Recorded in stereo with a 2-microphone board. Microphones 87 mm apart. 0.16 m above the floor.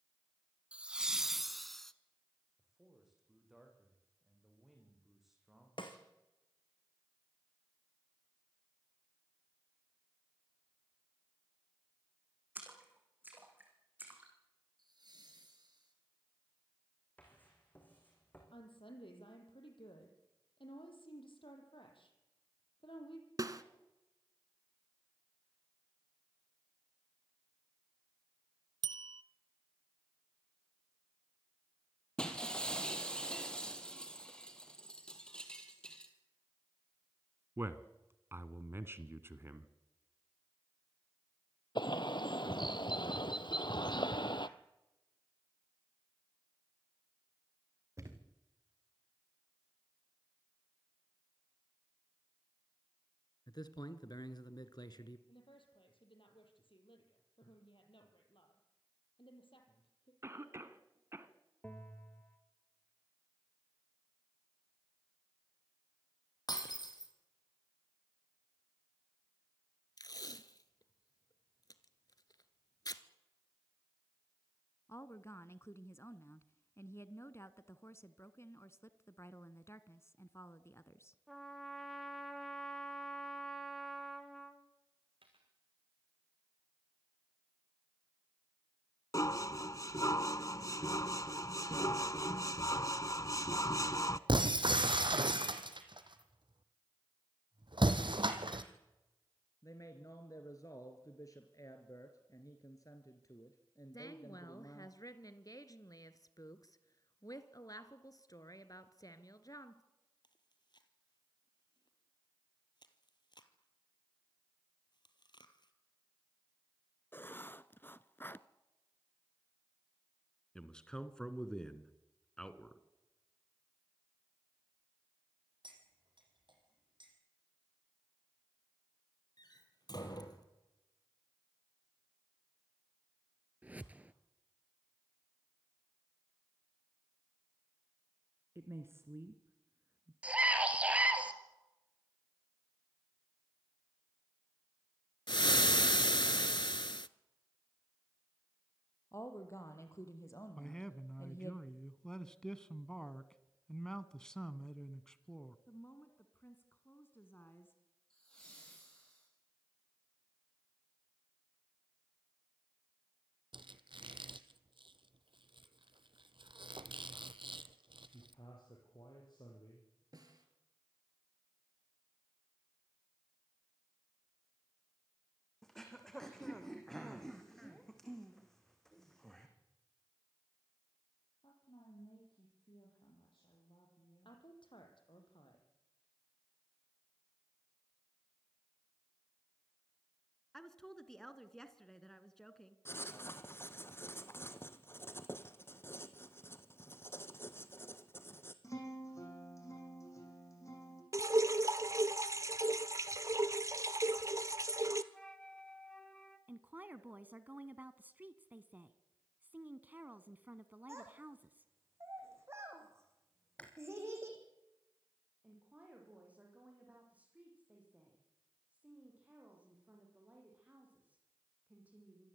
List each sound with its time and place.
0.7 s laughter: 15° right (ahead or behind), 1.3 m; by 1.9 s 5° left (ahead or behind), 1.6 m
2.6 s a man speaking: 5° right (ahead or behind), 8.5 m
5.8 s a snare drum: 70° left (ahead or behind), 4 m
12.6 s a splash: 20° right (ahead or behind), 6 m
14.8 s laughter: 55° right (ahead or behind), 2.5 m
17.2 s writing: 20° left (ahead or behind), 8 m
18.5 s a woman speaking: 75° left (ahead or behind), 7 m
23.4 s a snare drum: 45° right (ahead or behind), 1.5 m
28.8 s a bell: 60° right (ahead or behind), 0.7 m
32.2 s breaking glass: 10° left (ahead or behind), 3 m
37.6 s a man speaking: 30° right (ahead or behind), 1.5 m
41.8 s a bird: 60° left (ahead or behind), 1.3 m
48.0 s a thud: 35° right (ahead or behind), 3.5 m
53.5 s a man speaking: 55° left (ahead or behind), 2 m
55.3 s a woman speaking: 75° left (ahead or behind), 6 m
60.2 s a cough: 30° right (ahead or behind), 1.9 m
61.6 s a bell: 15° left (ahead or behind), 3 m
66.5 s breaking glass: 50° left (ahead or behind), 4 m
70.0 s tape being pulled: 45° left (ahead or behind), 1.4 m
74.9 s a woman speaking: 30° left (ahead or behind), 1.4 m
81.3 s a trumpet: centre (ahead or behind), 4 m
85.2 s a dropped coin: 85° right, 4.5 m
89.1 s dishes clattering: 40° left (ahead or behind), 0.9 m
94.3 s breaking glass: 65° right (ahead or behind), 2.5 m
99.6 s a man speaking: 40° left (ahead or behind), 2.5 m
103.9 s a woman speaking: 45° left (ahead or behind), 2.5 m
110.2 s chewing: 60° left (ahead or behind), 2 m
117.1 s writing: 25° left (ahead or behind), 0.8 m
120.5 s a man speaking: 10° left (ahead or behind), 2 m
125.6 s cutlery clinking: 65° right (ahead or behind), 4.5 m
129.4 s a door slam: 50° left (ahead or behind), 3.5 m
133.6 s a whoosh: 20° right (ahead or behind), 1.3 m
138.6 s a woman speaking: 30° right (ahead or behind), 1.8 m
140.2 s a scream: 15° right (ahead or behind), 3 m
145.3 s frying: 60° left (ahead or behind), 0.7 m
149.1 s a woman speaking: 35° left (ahead or behind), 4 m
150.6 s a man speaking: 5° left (ahead or behind), 1.3 m
155.7 s a woman speaking: 25° left (ahead or behind), 1.9 m
158.1 s laughter: 10° left (ahead or behind), 4.5 m
163.5 s a squeak: 70° right (ahead or behind), 1.3 m
168.1 s a man speaking: 50° left (ahead or behind), 6 m
170.1 s a snare drum: 50° right (ahead or behind), 4 m
175.6 s throat clearing: 5° left (ahead or behind), 4 m
181.4 s a woman speaking: 70° left (ahead or behind), 7 m
184.2 s a woman speaking: 70° left (ahead or behind), 7 m
190.5 s a woman speaking: 5° left (ahead or behind), 2.0 m
192.8 s writing: 30° left (ahead or behind), 1.5 m
198.6 s a guitar: 35° left (ahead or behind), 7.5 m
201.1 s dripping: 40° right (ahead or behind), 1.1 m
205.1 s a flute: 10° left (ahead or behind), 1.8 m
206.5 s a woman speaking: 20° right (ahead or behind), 1.1 m
210.9 s a child speaking: 30° right (ahead or behind), 6.5 m
213.6 s chewing: 15° left (ahead or behind), 4 m
215.4 s a woman speaking: 15° right (ahead or behind), 8 m